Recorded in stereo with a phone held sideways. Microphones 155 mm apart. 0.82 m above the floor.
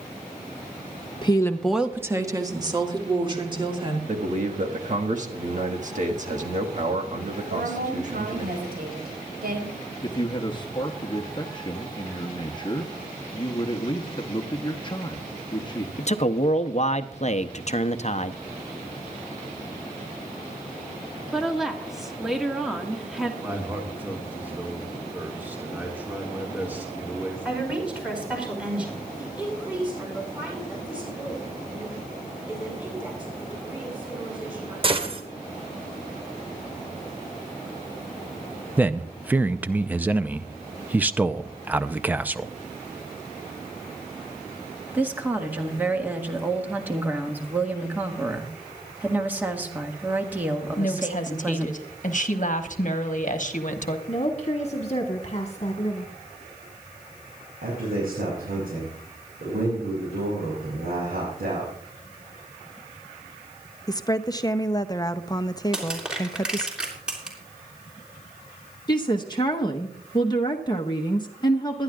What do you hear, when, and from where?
1.2 s a woman speaking: 30° left (ahead or behind), 0.7 m; by 4.0 s 30° right (ahead or behind), 3 m
4.1 s a man speaking: 55° right (ahead or behind), 1.4 m
7.5 s a woman speaking: 75° right (ahead or behind), 5.5 m
10.0 s a man speaking: 30° left (ahead or behind), 0.9 m
16.0 s a man speaking: 45° left (ahead or behind), 0.7 m
21.3 s a woman speaking: 5° right (ahead or behind), 1.7 m
23.4 s a man speaking: 15° right (ahead or behind), 2.0 m
27.4 s a woman speaking: 10° right (ahead or behind), 5 m
29.2 s a woman speaking: 10° right (ahead or behind), 8.5 m
34.8 s a gunshot: 35° right (ahead or behind), 1.3 m
38.8 s a man speaking: 10° right (ahead or behind), 0.6 m
44.9 s a woman speaking: 10° right (ahead or behind), 1.5 m
50.8 s a woman speaking: 55° left (ahead or behind), 1.2 m
54.1 s a woman speaking: 45° left (ahead or behind), 1.5 m
57.6 s a man speaking: 60° right (ahead or behind), 7.5 m
63.9 s a woman speaking: 25° left (ahead or behind), 0.7 m
65.7 s crushing: 5° right (ahead or behind), 3 m
68.9 s a woman speaking: 30° left (ahead or behind), 0.9 m